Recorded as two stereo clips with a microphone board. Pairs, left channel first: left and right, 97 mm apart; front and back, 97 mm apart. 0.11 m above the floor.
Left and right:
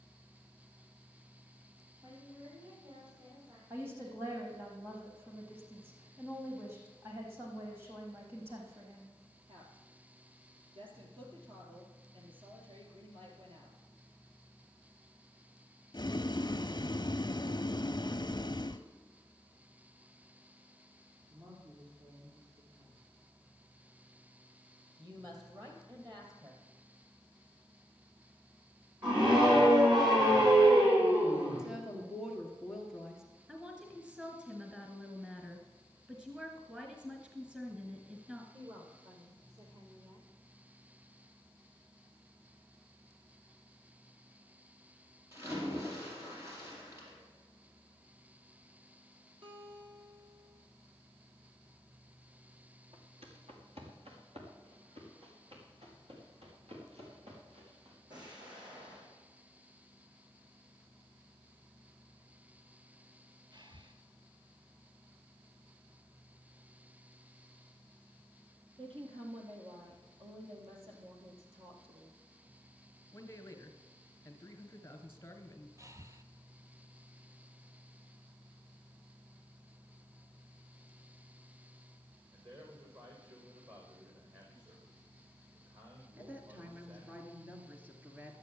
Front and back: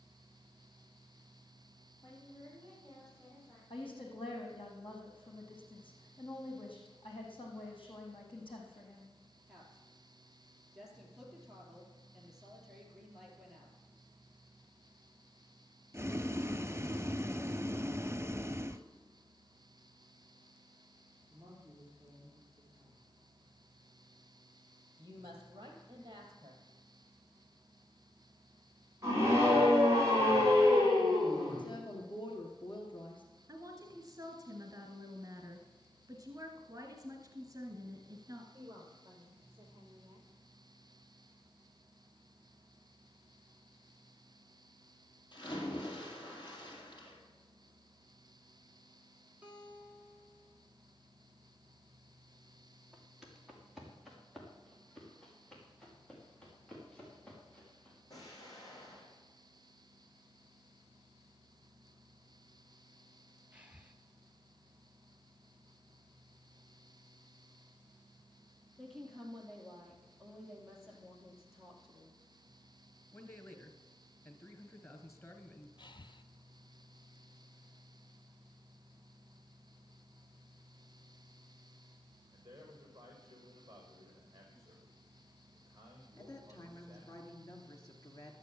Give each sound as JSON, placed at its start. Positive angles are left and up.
{"t": 2.0, "sound": "a woman speaking", "azimuth_deg": -40, "distance_m": 7.5}
{"t": 3.7, "sound": "a woman speaking", "azimuth_deg": -30, "distance_m": 4.5}
{"t": 9.5, "sound": "a woman speaking", "azimuth_deg": -95, "distance_m": 3.5}
{"t": 15.9, "sound": "boiling", "azimuth_deg": 120, "distance_m": 0.5}
{"t": 21.3, "sound": "a woman speaking", "azimuth_deg": -105, "distance_m": 3.5}
{"t": 25.0, "sound": "a woman speaking", "azimuth_deg": -135, "distance_m": 3.0}
{"t": 29.0, "sound": "a scream", "azimuth_deg": -120, "distance_m": 6.0}
{"t": 31.6, "sound": "a woman speaking", "azimuth_deg": -10, "distance_m": 1.8}
{"t": 33.5, "sound": "a woman speaking", "azimuth_deg": -165, "distance_m": 1.3}
{"t": 38.5, "sound": "a woman speaking", "azimuth_deg": -125, "distance_m": 3.5}
{"t": 45.3, "sound": "a splash", "azimuth_deg": -35, "distance_m": 4.0}
{"t": 49.4, "sound": "a guitar", "azimuth_deg": -100, "distance_m": 2.5}
{"t": 52.9, "sound": "footsteps", "azimuth_deg": -95, "distance_m": 3.0}
{"t": 58.1, "sound": "an explosion", "azimuth_deg": -50, "distance_m": 5.0}
{"t": 63.5, "sound": "breathing", "azimuth_deg": -110, "distance_m": 1.1}
{"t": 68.8, "sound": "a woman speaking", "azimuth_deg": -90, "distance_m": 3.0}
{"t": 73.1, "sound": "a man speaking", "azimuth_deg": 45, "distance_m": 1.6}
{"t": 75.8, "sound": "breathing", "azimuth_deg": -35, "distance_m": 0.7}
{"t": 82.3, "sound": "a man speaking", "azimuth_deg": -125, "distance_m": 5.0}
{"t": 86.2, "sound": "a woman speaking", "azimuth_deg": -25, "distance_m": 2.0}